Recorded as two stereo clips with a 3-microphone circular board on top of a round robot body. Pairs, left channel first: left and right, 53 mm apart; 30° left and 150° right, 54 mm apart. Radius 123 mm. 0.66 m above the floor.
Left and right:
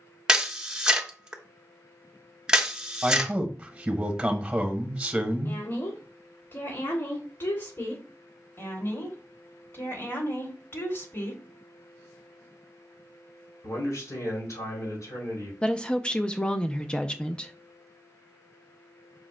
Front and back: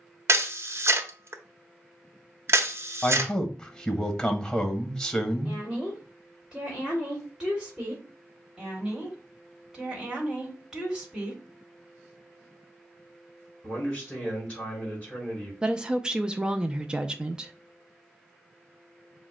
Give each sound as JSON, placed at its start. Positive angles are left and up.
{"t": 0.3, "sound": "a camera shutter", "azimuth_deg": -165, "distance_m": 0.9}
{"t": 3.0, "sound": "a man speaking", "azimuth_deg": -30, "distance_m": 1.2}
{"t": 5.5, "sound": "a woman speaking", "azimuth_deg": 120, "distance_m": 2.5}
{"t": 8.6, "sound": "a woman speaking", "azimuth_deg": 130, "distance_m": 1.9}
{"t": 13.6, "sound": "a man speaking", "azimuth_deg": 100, "distance_m": 4.0}
{"t": 15.6, "sound": "a woman speaking", "azimuth_deg": 145, "distance_m": 0.5}